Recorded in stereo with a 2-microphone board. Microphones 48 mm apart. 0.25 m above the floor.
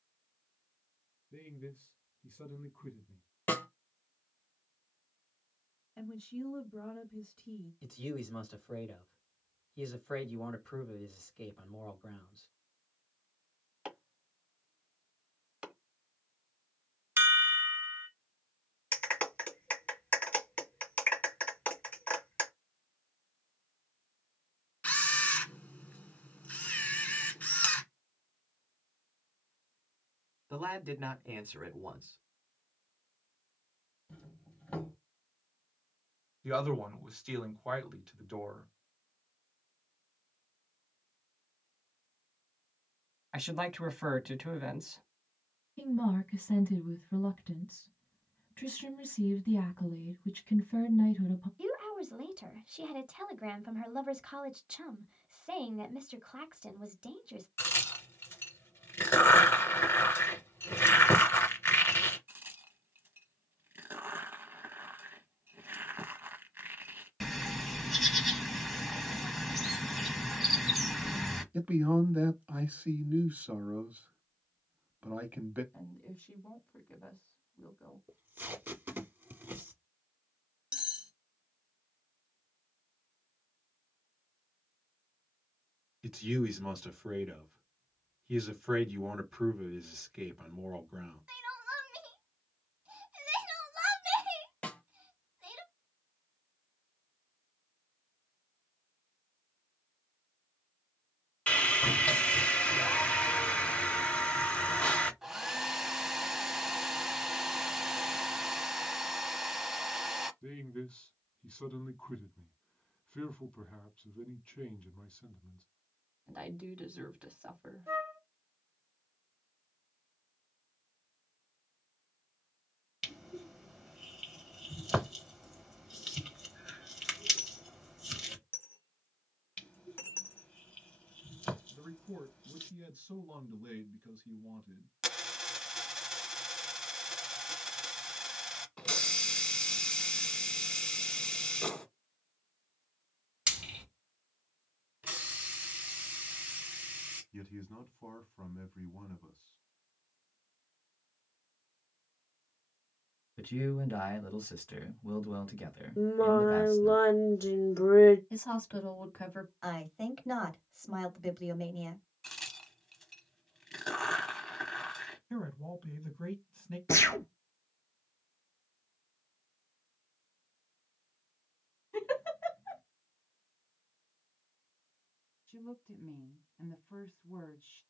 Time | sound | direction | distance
1.3 | a man speaking | 25° left (ahead or behind) | 2 m
3.5 | a snare drum | 50° left (ahead or behind) | 1.4 m
6.0 | a woman speaking | 25° left (ahead or behind) | 1.1 m
7.8 | a man speaking | 15° left (ahead or behind) | 1.6 m
13.8 | chopping | 25° right (ahead or behind) | 1.4 m
17.2 | a chime | 50° right (ahead or behind) | 0.6 m
18.9 | a clap | 40° left (ahead or behind) | 1.8 m
24.8 | a camera shutter | 35° left (ahead or behind) | 0.7 m
30.5 | a man speaking | 40° right (ahead or behind) | 1.3 m
34.1 | a doorbell | 25° left (ahead or behind) | 2 m
36.4 | a man speaking | 15° right (ahead or behind) | 1.3 m
43.3 | a man speaking | 10° right (ahead or behind) | 1.3 m
45.8 | a woman speaking | 40° left (ahead or behind) | 2 m
51.6 | a woman speaking | 20° right (ahead or behind) | 1.0 m
57.6 | a crack | 65° left (ahead or behind) | 1.3 m
62.3 | a crack | 50° right (ahead or behind) | 0.6 m
67.2 | a bird | centre (ahead or behind) | 1.1 m
71.5 | a man speaking | 35° right (ahead or behind) | 1.2 m
75.7 | a woman speaking | 30° left (ahead or behind) | 1.4 m
78.1 | tape being pulled | 45° right (ahead or behind) | 1.0 m
80.7 | cutlery clinking | 20° right (ahead or behind) | 0.7 m
86.0 | a man speaking | 10° right (ahead or behind) | 1.1 m
91.3 | crying | 25° right (ahead or behind) | 1.7 m
94.6 | a snare drum | 30° left (ahead or behind) | 0.7 m
101.5 | sawing | 30° left (ahead or behind) | 1.8 m
105.2 | a hair dryer | 10° right (ahead or behind) | 0.6 m
110.4 | a man speaking | 25° left (ahead or behind) | 1.9 m
116.3 | a woman speaking | 30° right (ahead or behind) | 1.4 m
117.9 | a flute | 60° right (ahead or behind) | 0.8 m
123.0 | crushing | 5° right (ahead or behind) | 1.4 m
127.4 | a dropped coin | 55° left (ahead or behind) | 1.2 m
129.6 | crushing | 25° left (ahead or behind) | 1.1 m
131.7 | a man speaking | 30° right (ahead or behind) | 2.0 m
135.0 | a dropped coin | 10° right (ahead or behind) | 0.6 m
138.8 | a hiss | 20° left (ahead or behind) | 0.8 m
143.5 | frying | 20° right (ahead or behind) | 1.6 m
145.0 | a hiss | 40° right (ahead or behind) | 1.8 m
147.3 | a man speaking | 30° left (ahead or behind) | 1.8 m
153.4 | a man speaking | 45° left (ahead or behind) | 1.5 m
156.0 | singing | 75° left (ahead or behind) | 1.0 m
158.3 | a woman speaking | 35° left (ahead or behind) | 1.6 m
159.6 | a woman speaking | centre (ahead or behind) | 1.0 m
162.2 | a crack | 10° left (ahead or behind) | 0.7 m
165.3 | a man speaking | 20° left (ahead or behind) | 1.5 m
166.9 | a gunshot | 85° left | 0.6 m
171.9 | a giggle | 50° left (ahead or behind) | 1.6 m
175.5 | a woman speaking | 35° left (ahead or behind) | 1.7 m